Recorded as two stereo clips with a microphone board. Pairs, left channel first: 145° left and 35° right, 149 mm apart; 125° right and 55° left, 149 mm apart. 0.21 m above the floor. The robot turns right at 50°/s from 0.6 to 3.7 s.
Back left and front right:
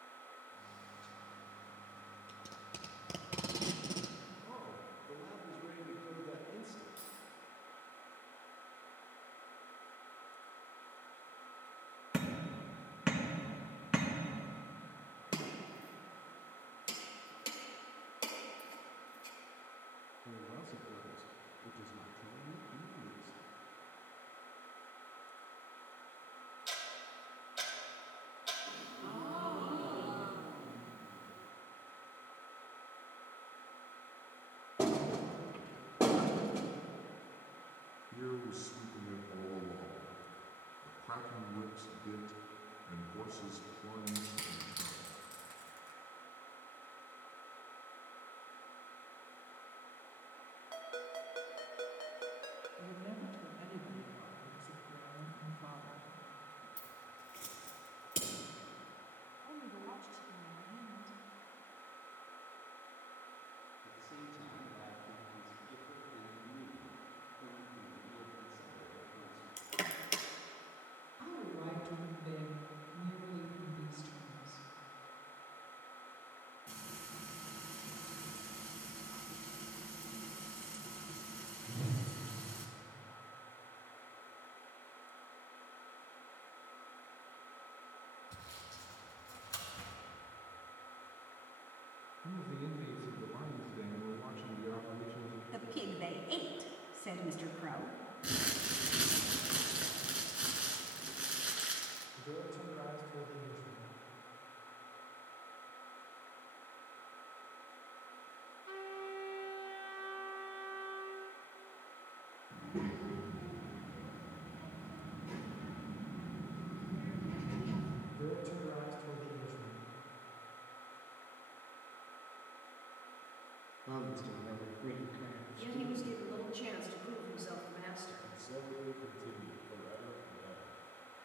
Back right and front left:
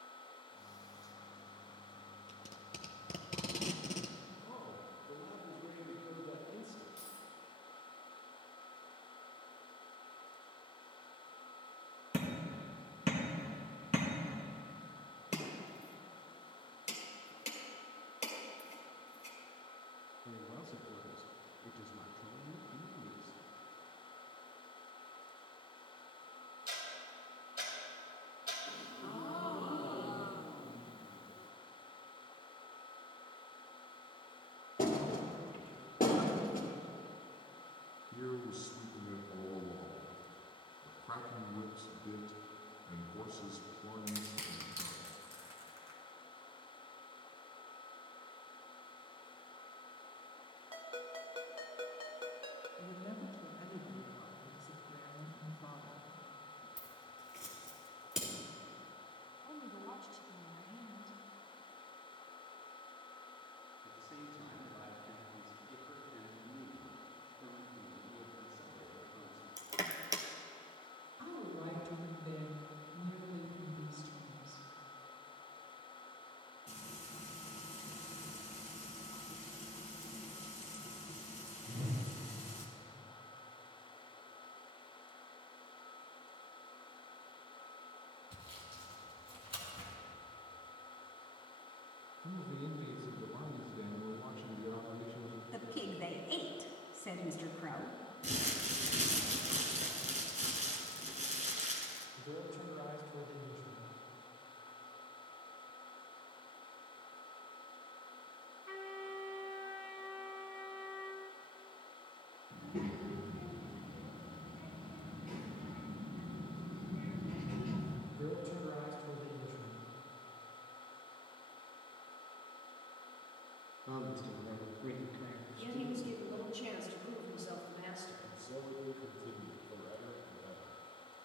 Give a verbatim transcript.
Supporters, it is not commonly used. Here was sweeping it all along. The cracking whips bit, and horses plunged and turned. Some of the inmates of the Barney's den were watching the operation. The pig they ate, said Mister Crow. George turned her eyes toward the Englishman. George turned her eyes toward the Englishman. Obviously, that was great times. Yet he was given little chance to prove himself the master. And so it will continue forever and ever.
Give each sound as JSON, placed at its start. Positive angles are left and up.
{"t": 2.3, "sound": "tape being pulled", "azimuth_deg": -165, "distance_m": 0.9}
{"t": 4.4, "sound": "a man speaking", "azimuth_deg": -120, "distance_m": 1.9}
{"t": 7.0, "sound": "keys jangling", "azimuth_deg": 95, "distance_m": 2.5}
{"t": 12.1, "sound": "hammering", "azimuth_deg": 50, "distance_m": 1.8}
{"t": 15.3, "sound": "chopping", "azimuth_deg": -160, "distance_m": 2.0}
{"t": 20.2, "sound": "a man speaking", "azimuth_deg": 175, "distance_m": 0.9}
{"t": 26.7, "sound": "ticking", "azimuth_deg": 55, "distance_m": 2.5}
{"t": 28.7, "sound": "a gasp", "azimuth_deg": -75, "distance_m": 0.5}
{"t": 34.8, "sound": "a thud", "azimuth_deg": -110, "distance_m": 2.0}
{"t": 38.1, "sound": "a man speaking", "azimuth_deg": -160, "distance_m": 1.3}
{"t": 44.1, "sound": "crushing", "azimuth_deg": 0, "distance_m": 1.4}
{"t": 50.7, "sound": "a ringtone", "azimuth_deg": 15, "distance_m": 0.6}
{"t": 52.8, "sound": "a woman speaking", "azimuth_deg": -70, "distance_m": 1.4}
{"t": 56.8, "sound": "scissors", "azimuth_deg": 140, "distance_m": 3.5}
{"t": 59.4, "sound": "a woman speaking", "azimuth_deg": -40, "distance_m": 1.2}
{"t": 63.8, "sound": "a man speaking", "azimuth_deg": 140, "distance_m": 2.0}
{"t": 69.6, "sound": "crushing", "azimuth_deg": 120, "distance_m": 1.0}
{"t": 71.2, "sound": "a woman speaking", "azimuth_deg": 5, "distance_m": 3.0}
{"t": 76.7, "sound": "frying", "azimuth_deg": -140, "distance_m": 1.6}
{"t": 81.7, "sound": "a whoosh", "azimuth_deg": 80, "distance_m": 3.0}
{"t": 88.3, "sound": "sawing", "azimuth_deg": 90, "distance_m": 1.8}
{"t": 92.2, "sound": "a man speaking", "azimuth_deg": 30, "distance_m": 1.5}
{"t": 95.5, "sound": "a woman speaking", "azimuth_deg": -90, "distance_m": 0.9}
{"t": 98.2, "sound": "crumpling", "azimuth_deg": 45, "distance_m": 1.1}
{"t": 102.2, "sound": "a man speaking", "azimuth_deg": 85, "distance_m": 4.0}
{"t": 108.7, "sound": "a trumpet", "azimuth_deg": 5, "distance_m": 1.6}
{"t": 112.5, "sound": "a child speaking", "azimuth_deg": 40, "distance_m": 2.0}
{"t": 118.1, "sound": "a man speaking", "azimuth_deg": 100, "distance_m": 3.5}
{"t": 123.9, "sound": "a man speaking", "azimuth_deg": 35, "distance_m": 2.5}
{"t": 125.6, "sound": "a woman speaking", "azimuth_deg": 70, "distance_m": 2.5}
{"t": 128.2, "sound": "a man speaking", "azimuth_deg": 100, "distance_m": 2.5}